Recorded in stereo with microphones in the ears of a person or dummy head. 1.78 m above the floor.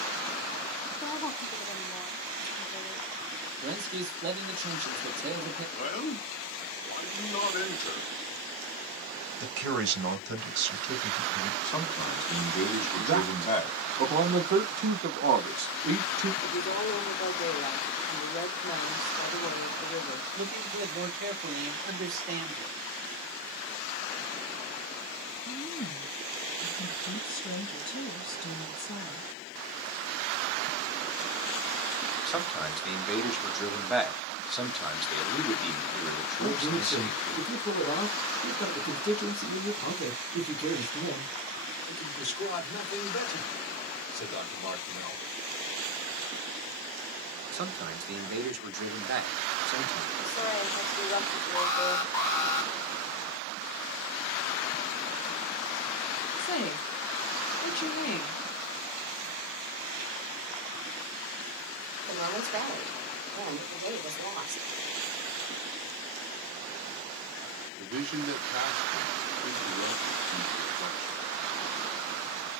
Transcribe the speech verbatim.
Zelensky is flooding the trenches with tales of Hitler. Well, why do you not enter? That carries an authentic certificate. Sometimes the engaged were driven back. Upon the thirteenth of August, eighteen... It was all over by daylight, and the red men sped away up the river, looking to it more carefully and understand it. Hmm. A complete stranger, too, stood outside. Sometimes the invaders were driven back. Sometimes they eluded the Imperial troops in the city. If you pull it off, you've got the constituency in your pocket, if you care to stand. I can describe nothing better, said Doctor Martineau. Sometimes the invaders were driven back. Sometimes. Sorry, I have to be lucky today, Bill. Say, what's your name? The Enormous Valley, and the way was lost. The vision that passed him interrupted these reflections.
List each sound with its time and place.
1.0 s a woman speaking: 25° left (ahead or behind), 0.6 m
3.6 s a man speaking: 45° right (ahead or behind), 0.7 m
5.8 s a man speaking: 45° left (ahead or behind), 1.1 m
9.4 s a man speaking: 70° right (ahead or behind), 1.3 m
11.6 s a man speaking: 20° left (ahead or behind), 1.4 m
12.9 s a man speaking: 50° right (ahead or behind), 0.5 m
16.4 s a woman speaking: 35° left (ahead or behind), 0.7 m
20.4 s a man speaking: 45° right (ahead or behind), 1.0 m
25.4 s a woman speaking: 85° left, 1.6 m
32.3 s a man speaking: centre (ahead or behind), 0.8 m
36.4 s a man speaking: 35° left (ahead or behind), 1.6 m
41.9 s a man speaking: 65° left (ahead or behind), 1.4 m
47.5 s a man speaking: 60° right (ahead or behind), 0.7 m
50.2 s a woman speaking: 40° left (ahead or behind), 1.5 m
51.5 s an alarm: 20° left (ahead or behind), 1.1 m
56.4 s a woman speaking: 50° left (ahead or behind), 0.9 m
62.1 s a woman speaking: 50° right (ahead or behind), 1.1 m
67.8 s a man speaking: 55° right (ahead or behind), 0.9 m